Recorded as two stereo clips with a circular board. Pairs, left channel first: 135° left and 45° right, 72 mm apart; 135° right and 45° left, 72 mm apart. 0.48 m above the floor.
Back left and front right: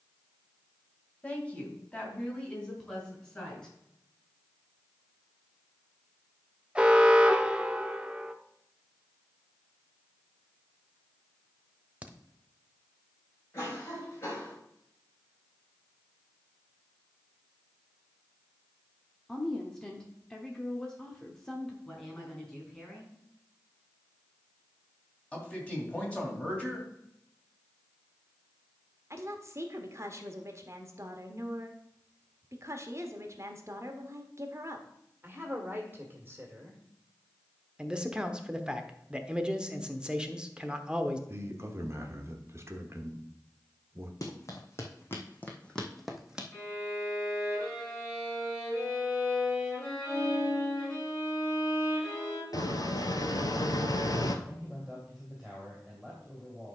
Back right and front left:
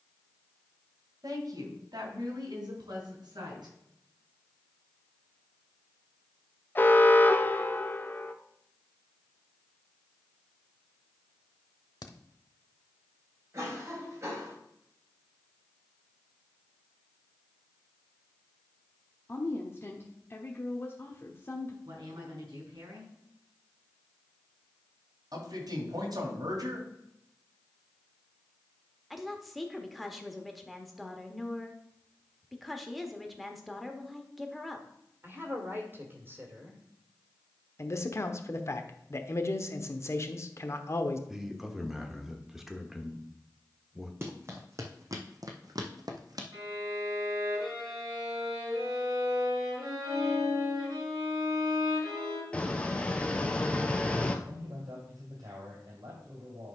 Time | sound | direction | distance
1.2 | a woman speaking | 65° left | 1.8 m
6.8 | an alarm | 105° right | 0.7 m
12.0 | a crack | 115° right | 0.8 m
13.5 | a cough | 85° left | 3.5 m
19.3 | a woman speaking | 150° right | 1.0 m
21.9 | a woman speaking | 55° left | 4.5 m
25.3 | a man speaking | 65° left | 2.5 m
29.1 | a woman speaking | 45° right | 1.3 m
35.2 | a man speaking | 5° left | 1.7 m
37.8 | a man speaking | 115° right | 1.0 m
41.3 | a man speaking | 35° right | 1.1 m
44.2 | running footsteps | 100° left | 1.9 m
46.5 | a violin | 65° left | 4.5 m
52.5 | a squeak | 155° left | 1.0 m
54.5 | a man speaking | 50° left | 3 m